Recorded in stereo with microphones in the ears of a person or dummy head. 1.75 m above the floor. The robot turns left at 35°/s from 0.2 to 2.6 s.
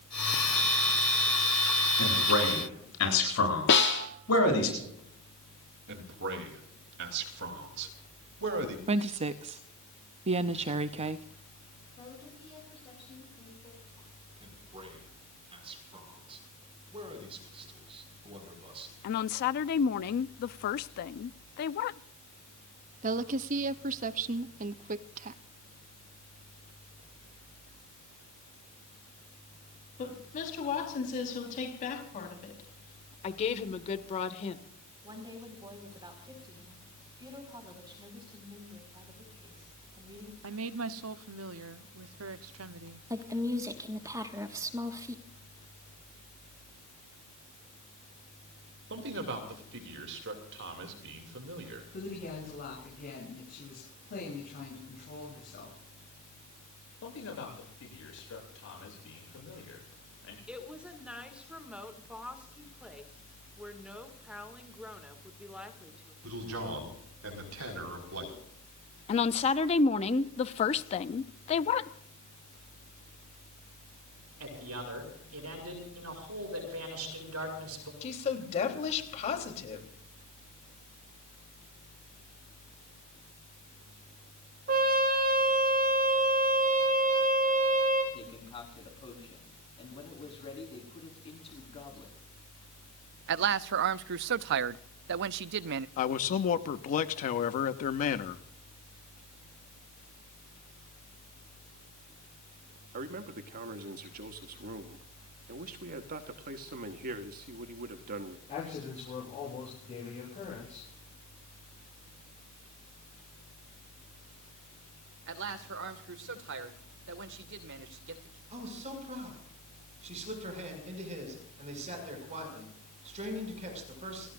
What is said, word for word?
And Bray asks Franz, where are these? And Bray asks Franz, where are these? twenty-six. Vienna Cherry Cake. And Bray asks Franz, where are these crystals? What are us? And on Saturday morning, the first thing, they weren't. Delicacy of perception and quick tact. But Mister Watson says he'll take back part of it. I gave him a good broad hint. One day when Boyd was about fifteen, Fyodor Pavlovich noticed his movement by the bookcase. I made my soul familiar with her extremity. Like the music and the patter of small feet. Something about the figure struck Tom as being familiar. Lou began to laugh again, and she was plainly trying to control herself. Something about the figure struck Tom as being familiar. And it was a nice, remote, bosky place where no prowling grown-up would be likely to. Little John and the tenor of light. And on Saturday morning, the first thing, they weren't. At the other, it ended in a hole that vanished in darkness. She's so devilish positive. They concocted a potion, and when it was ready, they put it into a goblet. At last, her arms grew so tired that when she did manage... I was somewhat perplexed, however, at their manner. I remember the counters in Sir Joseph's room. I wished we had thought to place them in here to see what he would have done with them. Accidents were of almost daily occurrence. At last, her arms grew so tired that when she did manage to get the... I was so proud. She slipped her hand into his, and they sat there quietly, straining to catch the first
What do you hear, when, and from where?
2.0 s a man speaking: 70° left (ahead or behind), 9 m; by 4.7 s 85° left, 9 m
3.7 s a snare drum: 60° left (ahead or behind), 1.7 m
5.9 s a man speaking: 60° right (ahead or behind), 3 m
8.9 s a woman speaking: 30° right (ahead or behind), 0.6 m
12.0 s a woman speaking: 30° left (ahead or behind), 7.5 m
14.4 s a man speaking: 30° right (ahead or behind), 5.5 m
19.0 s a woman speaking: 50° left (ahead or behind), 0.7 m
23.0 s a woman speaking: 40° right (ahead or behind), 0.7 m
30.0 s a woman speaking: 45° left (ahead or behind), 4 m
33.2 s a woman speaking: 35° left (ahead or behind), 1.6 m
35.0 s a woman speaking: 20° right (ahead or behind), 5 m
40.4 s a woman speaking: 80° right, 0.9 m
43.1 s a woman speaking: 15° right (ahead or behind), 1.5 m
48.9 s a man speaking: 65° right (ahead or behind), 2.5 m
51.9 s a woman speaking: 50° left (ahead or behind), 8.5 m
57.0 s a man speaking: 75° left (ahead or behind), 9 m
60.5 s a woman speaking: 5° right (ahead or behind), 2 m
66.2 s a man speaking: 85° right, 4.5 m
69.1 s a woman speaking: 35° left (ahead or behind), 1.0 m
74.4 s a man speaking: 85° right, 7.5 m
78.0 s a woman speaking: 40° left (ahead or behind), 3.5 m
84.7 s a trumpet: 40° right (ahead or behind), 1.4 m
88.1 s a man speaking: 30° left (ahead or behind), 4.5 m
93.3 s a man speaking: 60° right (ahead or behind), 0.5 m
96.0 s a man speaking: 40° left (ahead or behind), 1.1 m
102.9 s a man speaking: 45° right (ahead or behind), 1.2 m
108.5 s a man speaking: 35° left (ahead or behind), 9 m
115.3 s a man speaking: 65° right (ahead or behind), 1.8 m
118.5 s a man speaking: 35° right (ahead or behind), 6.5 m